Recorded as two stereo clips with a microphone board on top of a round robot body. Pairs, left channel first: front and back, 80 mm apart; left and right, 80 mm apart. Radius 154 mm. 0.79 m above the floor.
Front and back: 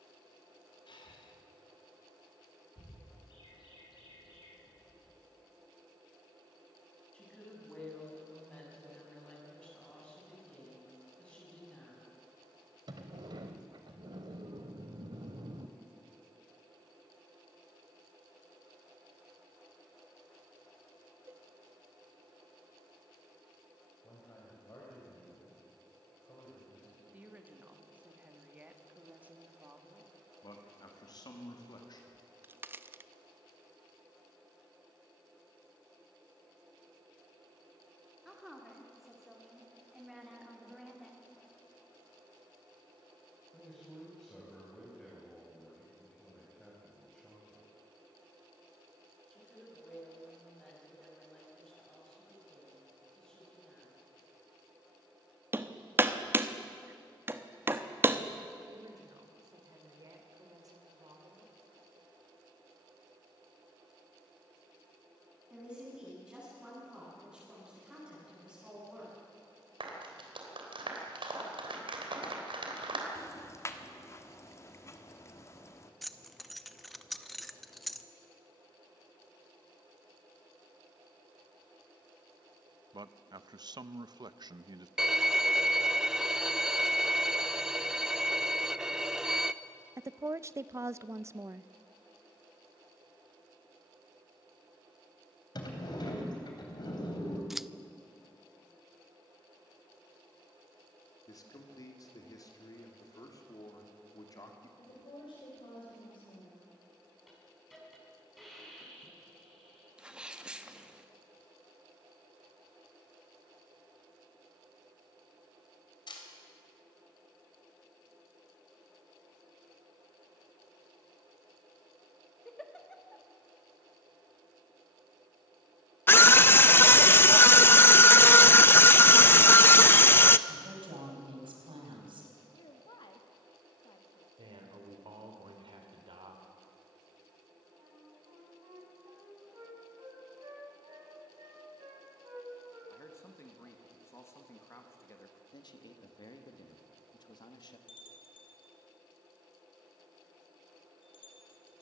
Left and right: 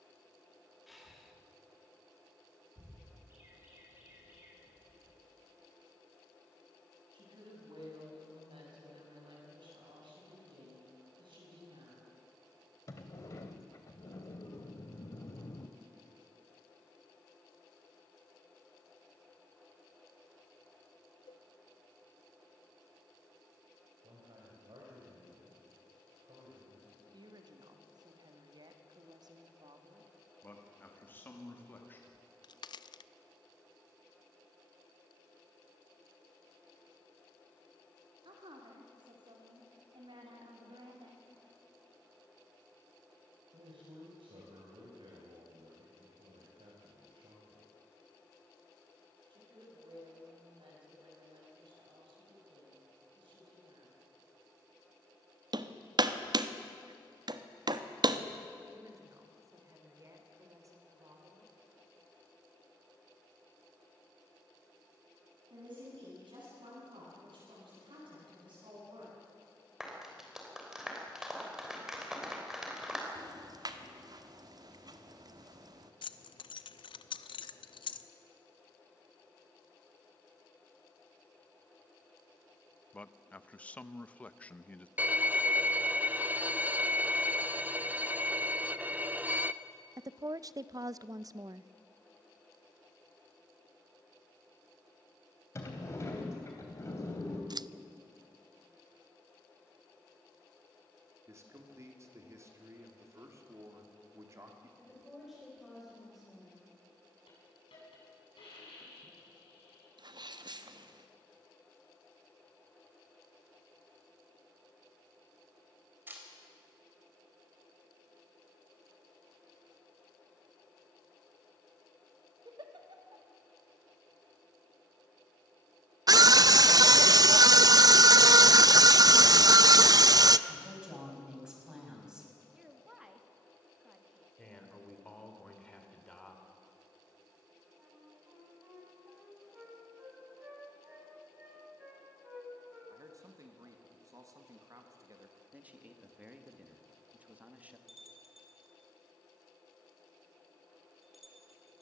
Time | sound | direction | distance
0.9 | breathing | straight ahead | 3 m
2.8 | a bird | 30° right | 5 m
7.1 | a woman speaking | 75° right | 7.5 m
12.9 | a sliding door | 145° left | 1.0 m
21.3 | a cowbell | 115° left | 1.9 m
24.0 | a man speaking | 60° right | 4.5 m
27.1 | a woman speaking | 110° right | 2 m
30.4 | a man speaking | 25° left | 2.5 m
32.1 | a crack | 115° left | 0.6 m
38.2 | a woman speaking | 95° right | 3 m
43.5 | a man speaking | 85° right | 4.5 m
49.3 | a woman speaking | 80° right | 7 m
55.5 | hammering | 115° right | 1.2 m
58.6 | a woman speaking | 135° right | 4 m
65.5 | a woman speaking | 100° right | 9.5 m
69.8 | a clap | 175° right | 3.5 m
73.2 | ticking | 55° right | 1.5 m
76.0 | keys jangling | 90° left | 0.8 m
82.9 | a man speaking | 160° left | 0.8 m
85.0 | a violin | 110° right | 1.0 m
90.0 | a woman speaking | 125° right | 0.6 m
95.5 | a sliding door | 35° left | 3 m
97.5 | scissors | 95° right | 0.5 m
101.3 | a man speaking | 40° right | 3 m
104.8 | a woman speaking | straight ahead | 5 m
107.3 | a hiss | 90° left | 7.5 m
110.0 | a sneeze | 100° right | 1.7 m
116.1 | a camera shutter | 25° right | 3.5 m
122.5 | a giggle | 80° right | 1.9 m
126.1 | a scream | 60° right | 0.7 m
130.5 | a woman speaking | 170° right | 5 m
132.5 | a woman speaking | 10° right | 2 m
134.4 | a man speaking | 170° left | 3 m
137.8 | a flute | 155° right | 7 m
142.9 | a man speaking | 50° right | 1.8 m
145.5 | a man speaking | 20° right | 1.7 m
147.9 | a bell | straight ahead | 3 m